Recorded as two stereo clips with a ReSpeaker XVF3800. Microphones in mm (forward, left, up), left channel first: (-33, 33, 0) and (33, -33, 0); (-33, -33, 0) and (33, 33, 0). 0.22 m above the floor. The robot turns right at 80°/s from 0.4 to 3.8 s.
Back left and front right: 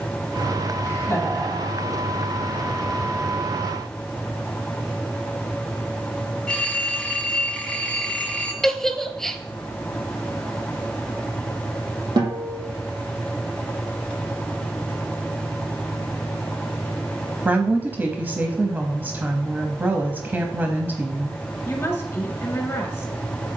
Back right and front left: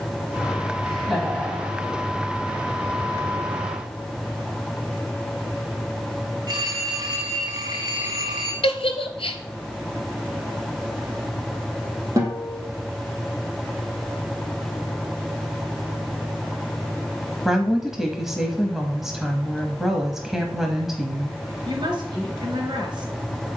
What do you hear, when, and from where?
0.8 s laughter: 125° left, 1.7 m; by 1.8 s 160° right, 1.7 m
6.5 s a phone ringing: 60° left, 1.1 m
8.6 s a giggle: 140° right, 0.7 m
12.2 s a guitar: 10° right, 3 m
17.4 s a woman speaking: 35° right, 0.9 m
21.6 s a woman speaking: 65° left, 2.5 m